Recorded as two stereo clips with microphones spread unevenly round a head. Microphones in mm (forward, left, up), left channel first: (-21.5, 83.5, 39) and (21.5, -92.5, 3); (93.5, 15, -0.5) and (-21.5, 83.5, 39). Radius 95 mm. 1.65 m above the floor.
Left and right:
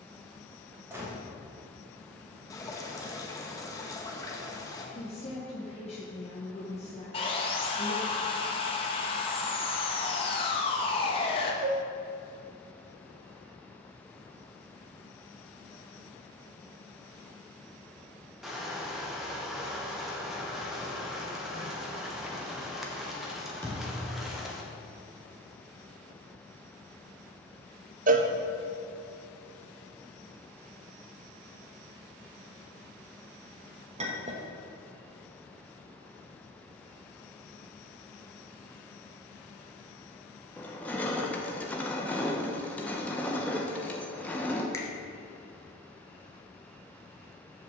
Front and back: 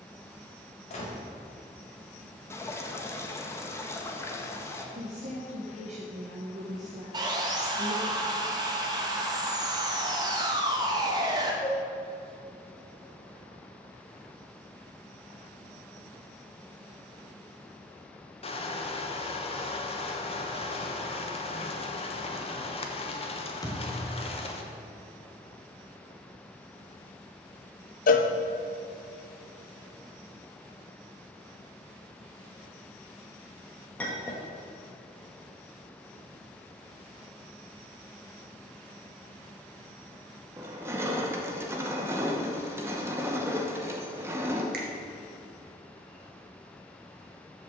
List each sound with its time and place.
0.9 s a gunshot: 5° left, 2.0 m
2.5 s dripping: 45° left, 1.2 m
5.0 s a woman speaking: 150° left, 1.1 m
7.1 s sawing: 135° left, 1.1 m
11.6 s a cowbell: 110° right, 1.3 m
18.4 s crushing: 10° left, 1.2 m
23.6 s a thud: 40° left, 1.9 m
28.1 s a cowbell: 35° right, 0.6 m
34.0 s a clink: 130° right, 1.1 m
40.6 s crushing: 160° left, 0.8 m
44.7 s a finger snap: 175° left, 1.1 m